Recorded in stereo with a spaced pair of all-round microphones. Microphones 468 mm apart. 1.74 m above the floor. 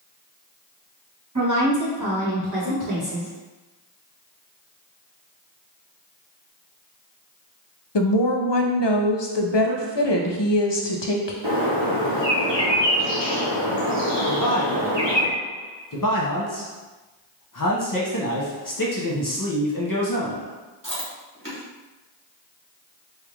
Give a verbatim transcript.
Her lines had fallen in pleasant places. The more one knows, the better fitted he is to take... Goodbye. Goodbye, Hans. Hans takes the knife, sticks it in his sleeve, and goes home.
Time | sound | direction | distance
1.4 | a woman speaking | 35° right (ahead or behind) | 1.2 m
8.0 | a woman speaking | 65° left (ahead or behind) | 0.6 m
11.4 | a bird | 65° right (ahead or behind) | 1.0 m
14.3 | a man speaking | 45° left (ahead or behind) | 0.8 m
20.8 | chewing | 40° right (ahead or behind) | 1.6 m